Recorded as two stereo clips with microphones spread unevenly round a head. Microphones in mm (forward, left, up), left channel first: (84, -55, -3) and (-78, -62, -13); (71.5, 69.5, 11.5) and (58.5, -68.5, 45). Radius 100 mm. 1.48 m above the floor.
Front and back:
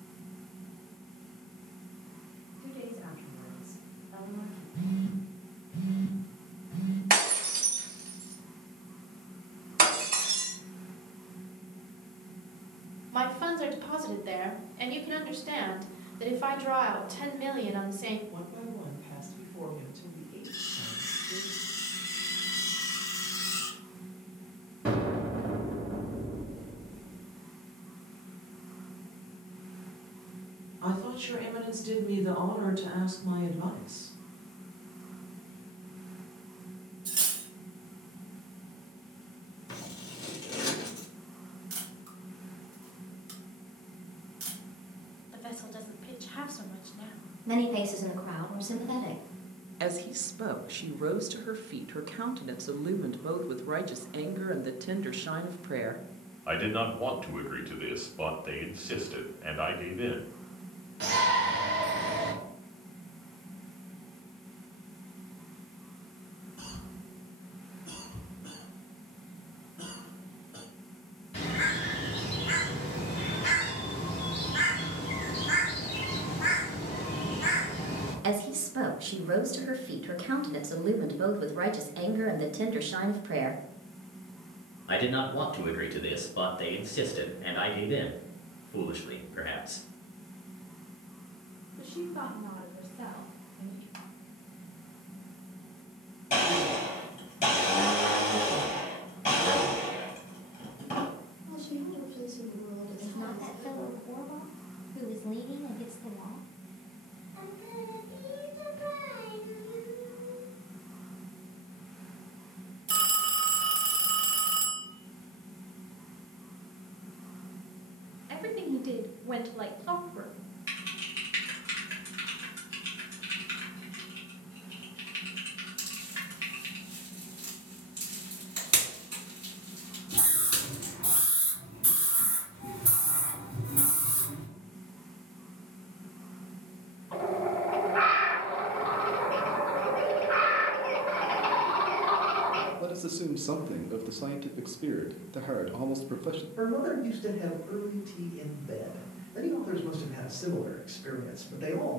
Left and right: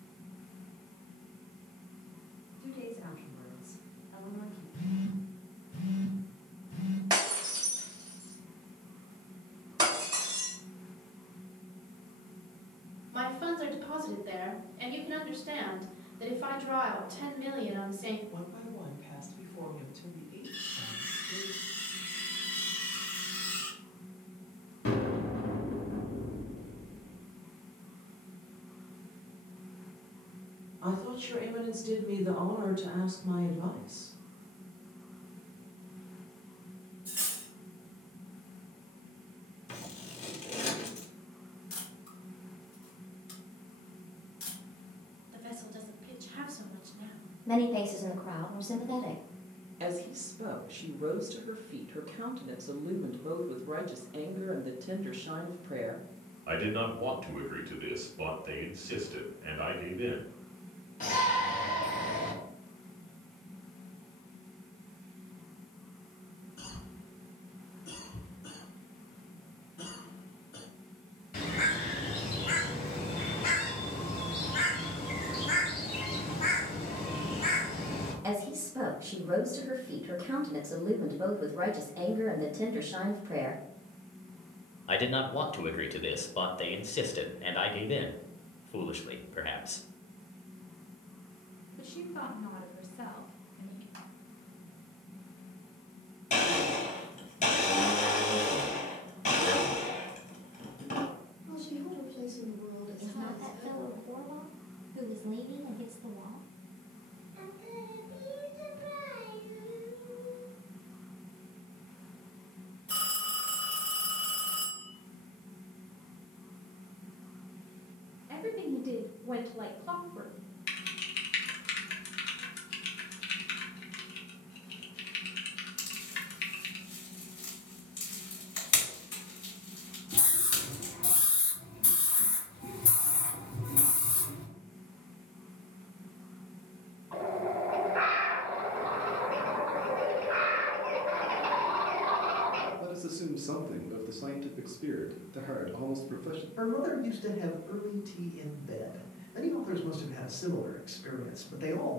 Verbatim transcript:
Two days afterwards, Eleanor came. My funds are deposited there, and you can understand that if I draw out ten million on the same one by one passed before him till the eighth cents. I thought your Eminence did me the honor to ask my advice. Many faces in the crowd were sympathetic. As he spoke, she rose to her feet, her countenance illumined both with righteous anger and the tender shine of prayer. I did not want to agree to this, but they insisted, and I gave in. As he spoke, she rose to her feet, her countenance illumined both with righteous anger and the tender shine of prayer. I did not want to agree to this, but they insisted, and I gave in. Foolishly, perhaps. But she thought not of herself. Well, she had a place in the world. Is not that fellow Corval who is leaning against the wall? Everything he did went like clockwork. Let us assume something of the scientific spirit, the hard, almost professional. Her mother used to have early tea in bed. Many authors must have had a similar experience, but they all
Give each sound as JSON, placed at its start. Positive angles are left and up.
{"t": 2.6, "sound": "a woman speaking", "azimuth_deg": 110, "distance_m": 2.0}
{"t": 4.7, "sound": "a phone buzzing", "azimuth_deg": 50, "distance_m": 1.7}
{"t": 7.1, "sound": "breaking glass", "azimuth_deg": -155, "distance_m": 1.6}
{"t": 13.1, "sound": "a woman speaking", "azimuth_deg": -140, "distance_m": 1.1}
{"t": 18.3, "sound": "a woman speaking", "azimuth_deg": 115, "distance_m": 2.0}
{"t": 20.4, "sound": "cutlery clinking", "azimuth_deg": -10, "distance_m": 0.5}
{"t": 24.9, "sound": "an explosion", "azimuth_deg": 95, "distance_m": 1.7}
{"t": 30.8, "sound": "a woman speaking", "azimuth_deg": -160, "distance_m": 1.6}
{"t": 37.0, "sound": "cutlery clinking", "azimuth_deg": -135, "distance_m": 0.6}
{"t": 39.7, "sound": "scissors", "azimuth_deg": 55, "distance_m": 0.8}
{"t": 41.7, "sound": "a camera shutter", "azimuth_deg": 140, "distance_m": 1.2}
{"t": 45.3, "sound": "a woman speaking", "azimuth_deg": -80, "distance_m": 1.0}
{"t": 47.5, "sound": "a woman speaking", "azimuth_deg": 155, "distance_m": 1.0}
{"t": 49.8, "sound": "a woman speaking", "azimuth_deg": -155, "distance_m": 0.5}
{"t": 56.5, "sound": "a man speaking", "azimuth_deg": -95, "distance_m": 1.2}
{"t": 61.0, "sound": "a shout", "azimuth_deg": 140, "distance_m": 0.7}
{"t": 66.6, "sound": "a cough", "azimuth_deg": 100, "distance_m": 1.9}
{"t": 71.3, "sound": "a bird", "azimuth_deg": 65, "distance_m": 1.7}
{"t": 78.2, "sound": "a woman speaking", "azimuth_deg": -175, "distance_m": 0.9}
{"t": 84.9, "sound": "a man speaking", "azimuth_deg": 50, "distance_m": 0.9}
{"t": 91.8, "sound": "a woman speaking", "azimuth_deg": 115, "distance_m": 0.9}
{"t": 93.9, "sound": "crushing", "azimuth_deg": -135, "distance_m": 1.3}
{"t": 96.3, "sound": "a blender", "azimuth_deg": 50, "distance_m": 1.9}
{"t": 101.5, "sound": "a woman speaking", "azimuth_deg": 110, "distance_m": 2.0}
{"t": 103.0, "sound": "a woman speaking", "azimuth_deg": -55, "distance_m": 0.8}
{"t": 107.3, "sound": "singing", "azimuth_deg": -100, "distance_m": 1.5}
{"t": 112.9, "sound": "a phone ringing", "azimuth_deg": -165, "distance_m": 0.9}
{"t": 118.3, "sound": "a woman speaking", "azimuth_deg": -175, "distance_m": 0.9}
{"t": 120.7, "sound": "typing on a keyboard", "azimuth_deg": 105, "distance_m": 0.8}
{"t": 125.8, "sound": "a pop", "azimuth_deg": 120, "distance_m": 2.0}
{"t": 130.1, "sound": "a scream", "azimuth_deg": 115, "distance_m": 1.4}
{"t": 137.1, "sound": "a bird", "azimuth_deg": -65, "distance_m": 1.2}
{"t": 142.8, "sound": "a man speaking", "azimuth_deg": -120, "distance_m": 0.7}
{"t": 146.6, "sound": "a man speaking", "azimuth_deg": 90, "distance_m": 1.6}